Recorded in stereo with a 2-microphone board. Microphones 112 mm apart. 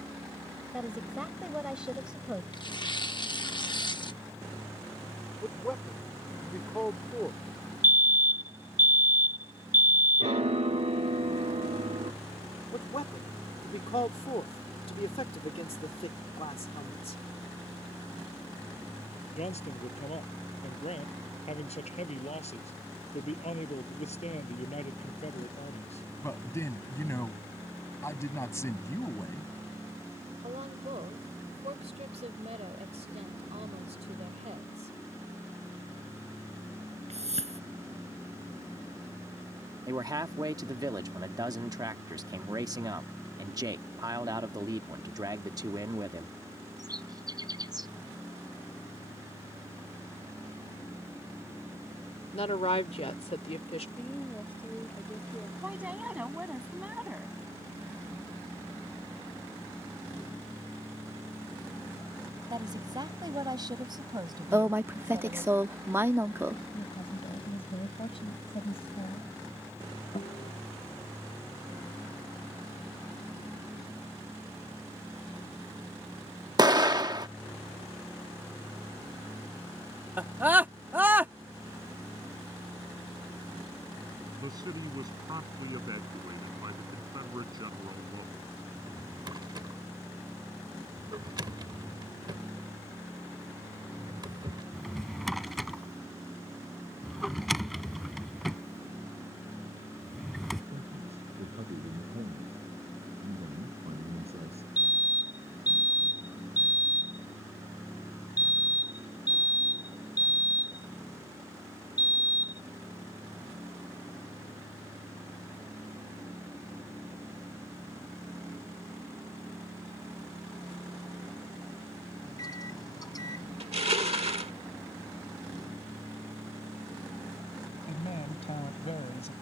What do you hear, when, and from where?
0.7 s a woman speaking: 10° right (ahead or behind)
2.5 s tearing paper: 45° left (ahead or behind)
5.4 s a man speaking: 10° left (ahead or behind)
7.8 s a fire alarm: 15° right (ahead or behind)
10.2 s a piano: 65° right (ahead or behind)
12.7 s a man speaking: 55° left (ahead or behind)
19.4 s a man speaking: 70° left (ahead or behind)
26.2 s a man speaking: 25° left (ahead or behind)
30.4 s a woman speaking: 70° right (ahead or behind)
37.1 s a whoosh: 75° right (ahead or behind)
39.9 s a man speaking: 35° right (ahead or behind)
46.8 s a bird: 35° right (ahead or behind)
52.3 s a woman speaking: 65° left (ahead or behind)
54.0 s a woman speaking: 10° left (ahead or behind)
55.6 s a woman speaking: 15° right (ahead or behind)
62.5 s a woman speaking: 40° right (ahead or behind)
64.5 s a woman speaking: 20° right (ahead or behind)
66.7 s a woman speaking: 55° left (ahead or behind)
70.2 s a guitar: 60° left (ahead or behind)
76.6 s an explosion: 35° right (ahead or behind)
80.2 s a scream: 15° right (ahead or behind)
84.4 s a man speaking: 35° right (ahead or behind)
88.8 s a drawer: 40° right (ahead or behind)
94.7 s a drawer: centre (ahead or behind)
100.7 s a man speaking: 70° right (ahead or behind)
104.8 s a fire alarm: 40° left (ahead or behind)
122.2 s a microwave: 35° left (ahead or behind)
123.6 s crushing: 65° right (ahead or behind)
127.9 s a man speaking: 65° left (ahead or behind)